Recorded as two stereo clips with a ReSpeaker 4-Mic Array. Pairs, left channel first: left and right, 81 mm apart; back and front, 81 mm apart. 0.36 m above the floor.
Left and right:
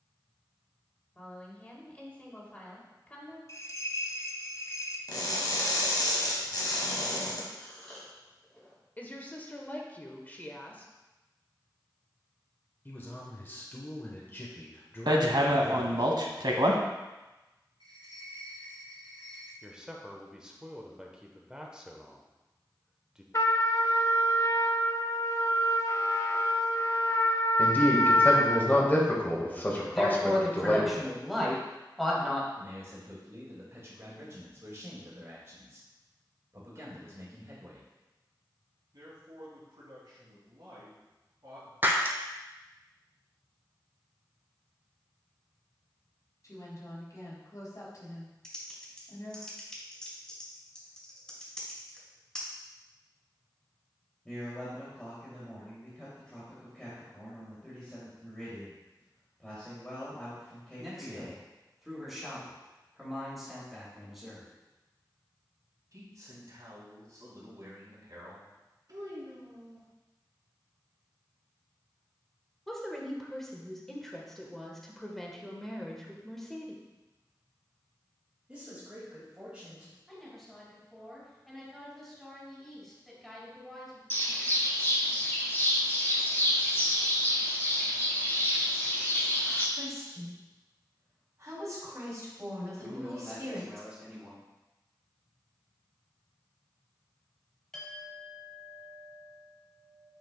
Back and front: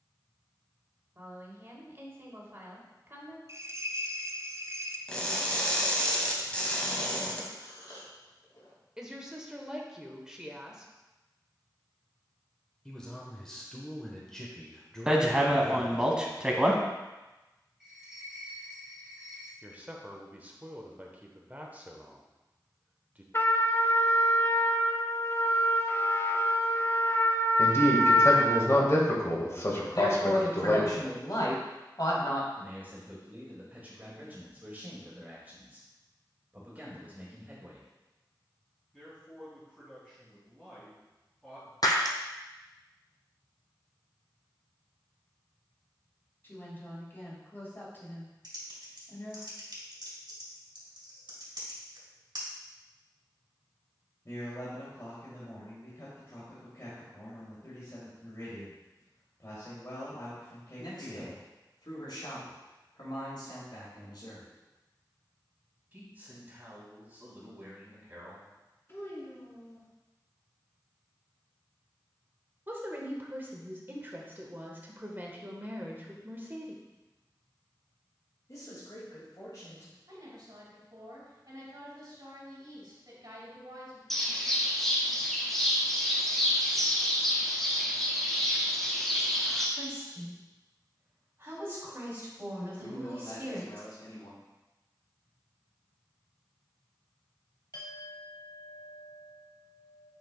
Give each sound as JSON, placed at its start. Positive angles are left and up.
{"t": 1.1, "sound": "a woman speaking", "azimuth_deg": 30, "distance_m": 1.8}
{"t": 3.5, "sound": "a bell", "azimuth_deg": 45, "distance_m": 0.6}
{"t": 5.1, "sound": "crushing", "azimuth_deg": 110, "distance_m": 1.5}
{"t": 7.6, "sound": "a gasp", "azimuth_deg": 170, "distance_m": 3.0}
{"t": 9.0, "sound": "a woman speaking", "azimuth_deg": 70, "distance_m": 0.9}
{"t": 12.8, "sound": "a man speaking", "azimuth_deg": 110, "distance_m": 1.0}
{"t": 15.1, "sound": "hammering", "azimuth_deg": -80, "distance_m": 0.8}
{"t": 17.8, "sound": "a bell", "azimuth_deg": -85, "distance_m": 3.0}
{"t": 19.6, "sound": "a man speaking", "azimuth_deg": -25, "distance_m": 0.9}
{"t": 23.3, "sound": "a trumpet", "azimuth_deg": 130, "distance_m": 0.5}
{"t": 27.6, "sound": "a man speaking", "azimuth_deg": 145, "distance_m": 1.4}
{"t": 29.9, "sound": "a man speaking", "azimuth_deg": 180, "distance_m": 1.7}
{"t": 32.6, "sound": "a man speaking", "azimuth_deg": -55, "distance_m": 1.6}
{"t": 38.9, "sound": "a man speaking", "azimuth_deg": -100, "distance_m": 2.5}
{"t": 41.8, "sound": "breaking glass", "azimuth_deg": -150, "distance_m": 1.0}
{"t": 46.4, "sound": "a woman speaking", "azimuth_deg": 125, "distance_m": 3.0}
{"t": 48.4, "sound": "typing on a keyboard", "azimuth_deg": 10, "distance_m": 2.5}
{"t": 54.2, "sound": "a man speaking", "azimuth_deg": 165, "distance_m": 1.8}
{"t": 60.8, "sound": "a man speaking", "azimuth_deg": 180, "distance_m": 3.5}
{"t": 65.9, "sound": "a man speaking", "azimuth_deg": -60, "distance_m": 2.5}
{"t": 68.9, "sound": "a child speaking", "azimuth_deg": -125, "distance_m": 2.5}
{"t": 72.7, "sound": "a woman speaking", "azimuth_deg": 10, "distance_m": 1.0}
{"t": 78.5, "sound": "a woman speaking", "azimuth_deg": -160, "distance_m": 1.7}
{"t": 80.1, "sound": "a woman speaking", "azimuth_deg": 0, "distance_m": 2.5}
{"t": 84.1, "sound": "a bird", "azimuth_deg": 100, "distance_m": 1.6}
{"t": 89.8, "sound": "a woman speaking", "azimuth_deg": -50, "distance_m": 3.0}
{"t": 92.8, "sound": "a man speaking", "azimuth_deg": -165, "distance_m": 2.5}
{"t": 97.7, "sound": "a clink", "azimuth_deg": 170, "distance_m": 1.4}